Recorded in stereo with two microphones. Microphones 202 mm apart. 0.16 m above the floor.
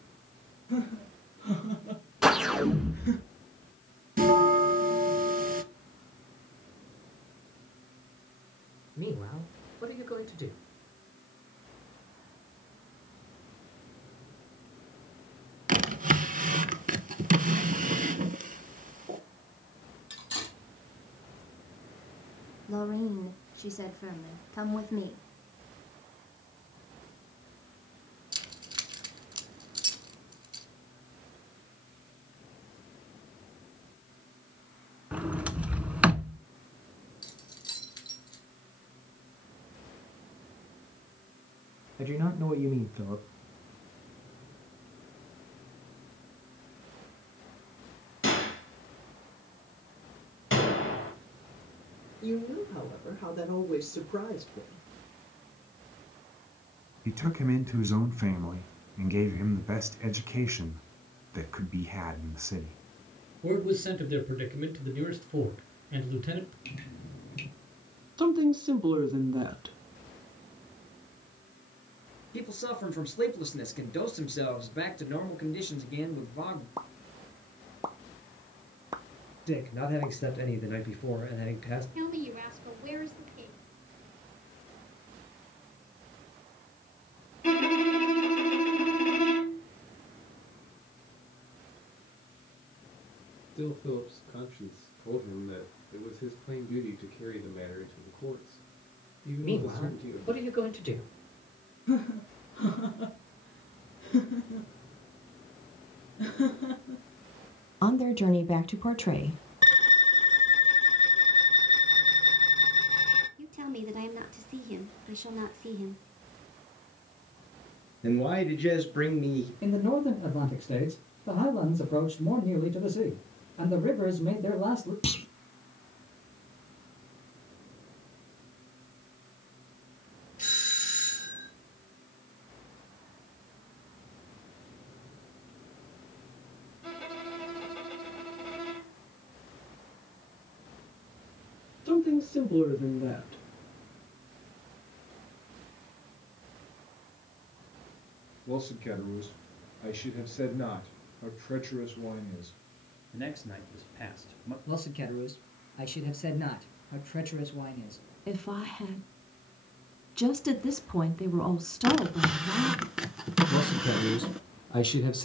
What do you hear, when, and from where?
0.7 s laughter: 25° left (ahead or behind), 4 m; by 3.2 s 50° left (ahead or behind), 2.5 m
2.2 s a whoosh: centre (ahead or behind), 0.6 m
4.2 s a bell: 40° right (ahead or behind), 0.7 m
9.0 s a man speaking: 15° left (ahead or behind), 2 m
15.7 s a drawer: 40° right (ahead or behind), 0.5 m
20.1 s cutlery clinking: 60° left (ahead or behind), 3 m
22.7 s a woman speaking: 15° left (ahead or behind), 1.5 m
28.3 s keys jangling: 20° right (ahead or behind), 1.0 m
35.1 s a sliding door: 5° right (ahead or behind), 0.6 m
37.2 s keys jangling: 20° left (ahead or behind), 1.8 m
42.0 s a man speaking: 10° right (ahead or behind), 1.0 m
48.2 s a gunshot: 70° left (ahead or behind), 5 m
52.2 s a woman speaking: 45° left (ahead or behind), 4.5 m
57.0 s a man speaking: 15° right (ahead or behind), 1.1 m
63.4 s a man speaking: 40° right (ahead or behind), 2.5 m
66.7 s dripping: 45° left (ahead or behind), 2 m
68.2 s a woman speaking: 20° right (ahead or behind), 1.1 m
72.3 s a man speaking: 60° left (ahead or behind), 2.5 m
76.8 s a pop: 15° right (ahead or behind), 0.6 m
79.5 s a man speaking: 55° left (ahead or behind), 3 m
82.0 s a woman speaking: 40° right (ahead or behind), 1.4 m
87.4 s a violin: 35° left (ahead or behind), 3 m
93.5 s a man speaking: 30° left (ahead or behind), 3 m
99.4 s a man speaking: 35° left (ahead or behind), 4.5 m
101.9 s laughter: 65° left (ahead or behind), 4.5 m
107.8 s a woman speaking: 30° left (ahead or behind), 1.1 m
109.6 s a violin: 35° left (ahead or behind), 0.6 m
113.4 s a woman speaking: 35° right (ahead or behind), 1.2 m
118.0 s a man speaking: 60° left (ahead or behind), 3 m
119.6 s a man speaking: 30° left (ahead or behind), 2 m
125.0 s a clunk: 30° left (ahead or behind), 0.7 m
130.4 s a doorbell: 35° left (ahead or behind), 3.5 m
136.8 s a violin: centre (ahead or behind), 2.5 m
141.8 s a woman speaking: 45° left (ahead or behind), 3.5 m
148.5 s a man speaking: 55° left (ahead or behind), 3 m
153.1 s a man speaking: 15° left (ahead or behind), 2.5 m
154.7 s a man speaking: 45° left (ahead or behind), 1.5 m
158.3 s a woman speaking: centre (ahead or behind), 1.4 m
161.8 s a drawer: 5° right (ahead or behind), 0.7 m
163.5 s a man speaking: 20° left (ahead or behind), 1.6 m